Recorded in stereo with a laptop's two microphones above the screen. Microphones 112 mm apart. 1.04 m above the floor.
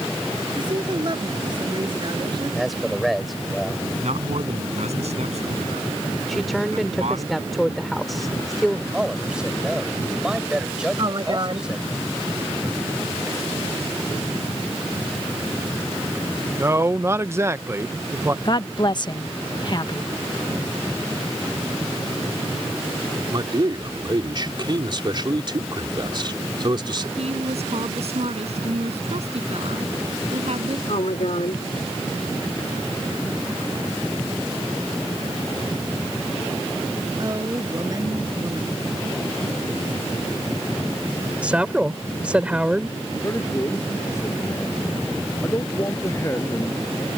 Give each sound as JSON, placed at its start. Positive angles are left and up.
{"t": 0.6, "sound": "a woman speaking", "side_deg": -45}
{"t": 2.5, "sound": "a man speaking", "side_deg": 0}
{"t": 4.0, "sound": "a man speaking", "side_deg": -75}
{"t": 6.3, "sound": "a woman speaking", "side_deg": 0}
{"t": 8.9, "sound": "a man speaking", "side_deg": -5}
{"t": 11.0, "sound": "a woman speaking", "side_deg": -45}
{"t": 16.6, "sound": "a man speaking", "side_deg": -25}
{"t": 18.4, "sound": "a woman speaking", "side_deg": 40}
{"t": 23.3, "sound": "a man speaking", "side_deg": -45}
{"t": 27.2, "sound": "a woman speaking", "side_deg": -65}
{"t": 30.9, "sound": "a woman speaking", "side_deg": 80}
{"t": 37.2, "sound": "a woman speaking", "side_deg": -35}
{"t": 41.4, "sound": "a woman speaking", "side_deg": -10}
{"t": 43.2, "sound": "a man speaking", "side_deg": 25}